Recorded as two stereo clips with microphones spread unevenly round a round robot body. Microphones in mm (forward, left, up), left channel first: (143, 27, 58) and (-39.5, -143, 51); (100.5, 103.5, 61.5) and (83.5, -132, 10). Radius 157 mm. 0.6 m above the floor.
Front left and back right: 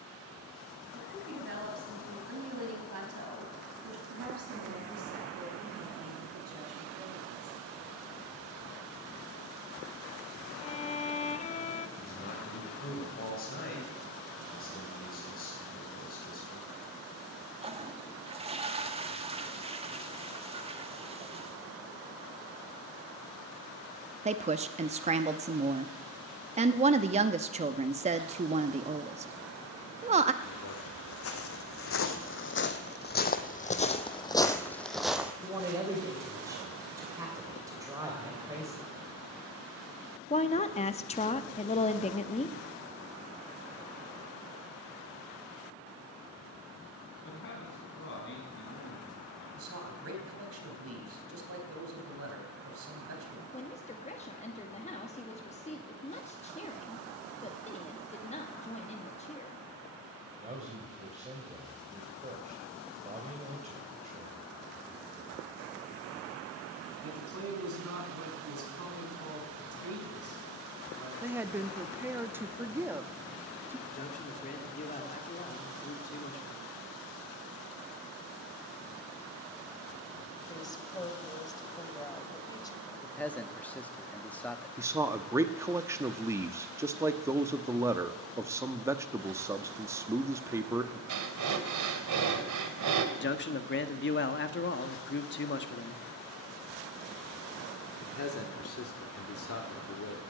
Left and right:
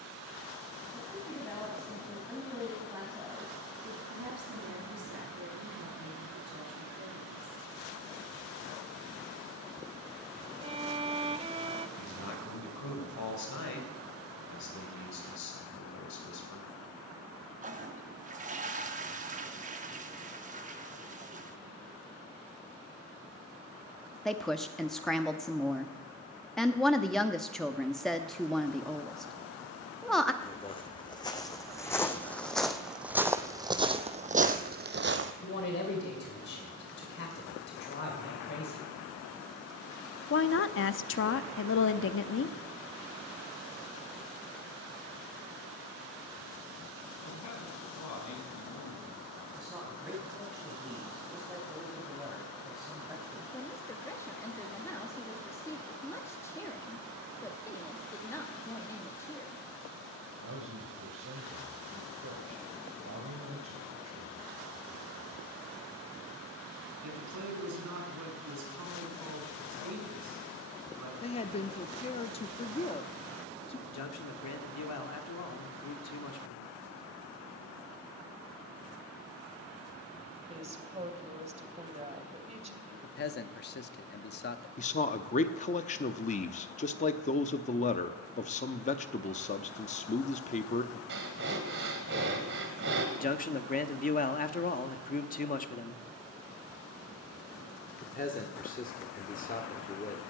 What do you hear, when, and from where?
0.9 s a woman speaking: 160° left, 4 m; by 4.0 s 165° right, 4.5 m
4.1 s a woman speaking: 110° right, 8 m
10.6 s a violin: 25° right, 0.7 m
12.0 s a man speaking: 100° left, 3 m
17.6 s a toilet flushing: 85° right, 1.4 m
24.2 s a woman speaking: 165° right, 0.6 m
30.4 s footsteps: 20° left, 2.5 m; by 35.3 s 55° right, 1.5 m
35.4 s a man speaking: 145° left, 3 m
40.3 s a woman speaking: 95° left, 0.7 m
47.2 s a man speaking: 95° left, 5 m
49.5 s a man speaking: straight behind, 3.5 m
53.5 s a woman speaking: 5° right, 1.3 m
60.4 s a man speaking: 75° right, 3 m
67.0 s a man speaking: 110° right, 6 m
71.2 s a woman speaking: 155° left, 0.6 m
73.9 s a man speaking: 100° left, 1.5 m
80.5 s a woman speaking: 30° right, 3 m
83.0 s a man speaking: 125° left, 0.7 m
84.8 s a man speaking: 150° left, 0.7 m
91.1 s breathing: 145° right, 1.6 m
93.2 s a man speaking: 30° left, 1.2 m
98.0 s a man speaking: 25° left, 1.6 m